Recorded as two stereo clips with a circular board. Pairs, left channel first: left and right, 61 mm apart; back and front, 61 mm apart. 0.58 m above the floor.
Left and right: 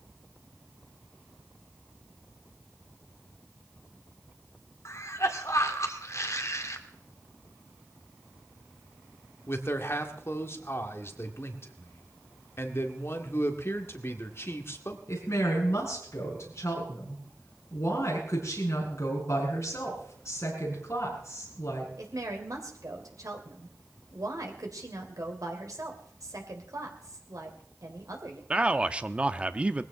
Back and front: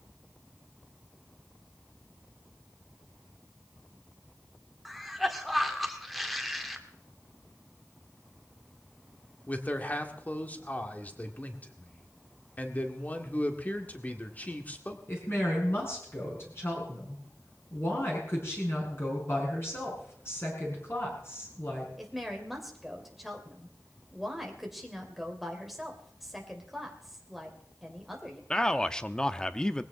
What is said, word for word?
With their half-closed eyes, they blinked at me, and then one who appeared to be their chief spoke. If Mary must go to Cheltenham, why could she not go by herself, second class, like... If Mary must go to Cheltenham, why could she not go by herself, second class, like any other young... Now I shall not have even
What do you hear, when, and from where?
4.8 s a cough: 90° left, 1.8 m
9.5 s a man speaking: 120° left, 1.6 m
15.1 s a woman speaking: 130° left, 6 m
22.0 s a woman speaking: 90° right, 3 m
28.5 s a man speaking: 125° right, 0.6 m